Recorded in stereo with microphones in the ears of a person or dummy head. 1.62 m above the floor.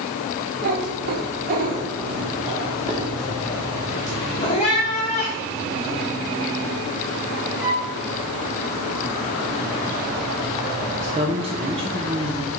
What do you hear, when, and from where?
0.6 s a cat meowing: 55° right (ahead or behind), 2 m; by 6.0 s 40° left (ahead or behind), 3 m
7.6 s a flute: 50° left (ahead or behind), 2 m
11.0 s a woman speaking: 30° right (ahead or behind), 0.9 m